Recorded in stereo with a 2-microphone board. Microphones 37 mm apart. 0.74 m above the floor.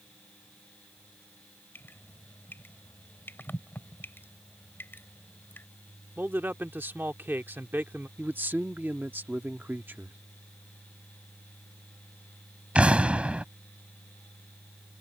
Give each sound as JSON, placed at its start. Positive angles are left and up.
{"t": 1.8, "sound": "dripping", "side_deg": 75}
{"t": 6.2, "sound": "a man speaking", "side_deg": -70}
{"t": 8.2, "sound": "a man speaking", "side_deg": -65}
{"t": 12.8, "sound": "an explosion", "side_deg": -35}